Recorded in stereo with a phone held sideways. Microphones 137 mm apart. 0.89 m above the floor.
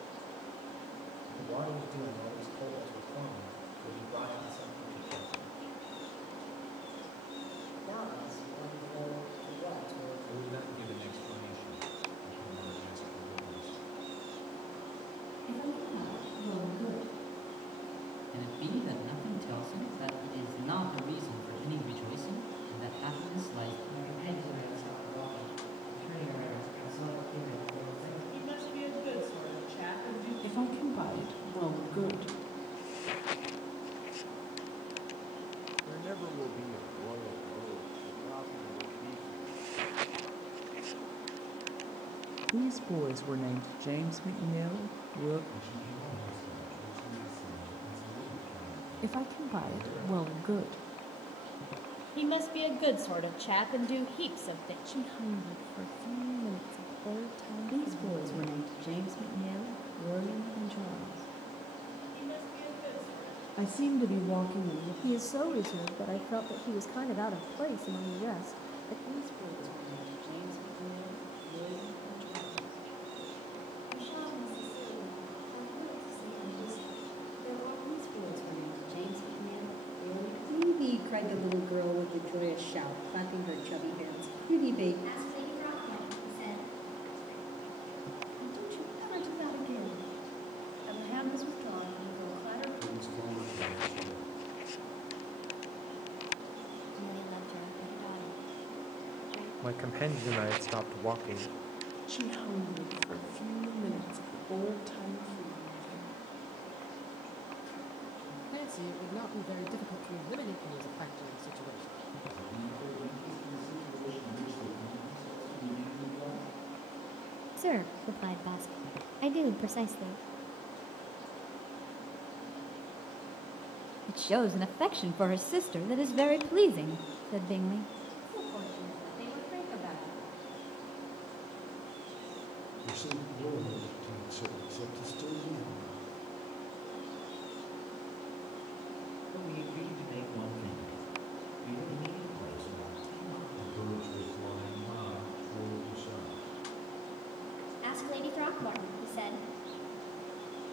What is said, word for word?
What are we doing all these cohorts were formed when you brought in some people? Now us, we want to know what? We would not give an explanation of the Lord asked for goodness. If I cannot, well good. Can it be that nothing tells him that it is not a reason for any rejoicing, and that happiness lies in the repentance of our body, turning around as well as giving the whole thing? He must be a good sort of chap and do. If I can buy it, well, good. There never will be a royal road. The property will be. These boys were named James McNeil, Rook. If I can buy it, well, good. He must be a good sort of chap and do heaps of things. She hungered for a few minutes of third time. These boys were named James McNeil, William, and Charles. He must be a good sort of. I seemed to be walking in. He is so reserved that I felt that he was kind of out of place among the rest. But these boys were named James McNeil, William, and Charles. Michelle and Cecilia, I wanted to say on this. There are these boys were named James McNeil, William. Phoebe, cried the little girl with a joyous shout, clapping her chubby hands. Phoebe, babe. Ask Lady Rockland, he said. Don't you ever do that again. And the hand was withdrawn, and the girl clattered. It was forward to her. And then he left her with her daughter. My companion and I had stopped walking. She hungered for a few minutes of old-time food. Nancy, it would not be very difficult to eliminate me as a factor in the situation. Sir, replied Basque, I do, precisely. It shows an affection for her sister that is very pleasing, said Bingley. So fortunate that they were frank about it. You see, no one can accept the story. But we agreed to make one thing. We had a meeting place about ten miles. The birds were flying high toward the sun. Ask Lady Throckmorton, he said.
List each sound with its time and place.
1.3 s a man speaking: 65° right (ahead or behind), 2.5 m
7.9 s a man speaking: 50° left (ahead or behind), 3 m
10.3 s a man speaking: 30° right (ahead or behind), 3 m
15.5 s a woman speaking: 85° left, 5 m
18.3 s a man speaking: 65° right (ahead or behind), 2 m
23.9 s a man speaking: 60° left (ahead or behind), 10 m
28.3 s a woman speaking: 65° left (ahead or behind), 5 m
30.4 s a woman speaking: 35° left (ahead or behind), 1.9 m
35.9 s a man speaking: 5° right (ahead or behind), 0.9 m
42.5 s a woman speaking: 20° right (ahead or behind), 0.5 m
45.5 s a man speaking: 55° left (ahead or behind), 7 m
49.0 s a woman speaking: 25° right (ahead or behind), 0.6 m
52.2 s a woman speaking: 45° left (ahead or behind), 0.8 m
54.9 s a woman speaking: centre (ahead or behind), 0.5 m
57.7 s a woman speaking: centre (ahead or behind), 1.0 m
62.1 s a woman speaking: 85° left, 4 m
63.6 s a woman speaking: 40° left (ahead or behind), 1.0 m
65.0 s a woman speaking: 25° left (ahead or behind), 0.7 m
69.0 s a woman speaking: 40° right (ahead or behind), 2 m
73.9 s a woman speaking: 55° left (ahead or behind), 4 m
77.8 s a woman speaking: 75° left (ahead or behind), 2.5 m
80.5 s a woman speaking: 70° right (ahead or behind), 1.6 m
85.0 s a woman speaking: 85° left, 6.5 m
88.4 s a woman speaking: 80° right, 2.0 m
92.8 s a man speaking: 30° right (ahead or behind), 2 m
96.9 s a woman speaking: 60° left (ahead or behind), 1.2 m
99.6 s a man speaking: 20° right (ahead or behind), 0.5 m
102.1 s a woman speaking: 5° left (ahead or behind), 1.6 m
108.3 s a man speaking: 30° left (ahead or behind), 0.9 m
112.3 s a man speaking: 55° left (ahead or behind), 7.5 m
117.6 s a woman speaking: 60° right (ahead or behind), 0.5 m
124.1 s a woman speaking: 10° right (ahead or behind), 0.6 m
128.2 s a woman speaking: 10° left (ahead or behind), 2.5 m
132.8 s a man speaking: 50° left (ahead or behind), 2.5 m
139.3 s a man speaking: 60° left (ahead or behind), 3 m
143.6 s a man speaking: 85° left, 2.5 m
147.8 s a woman speaking: 55° left (ahead or behind), 2 m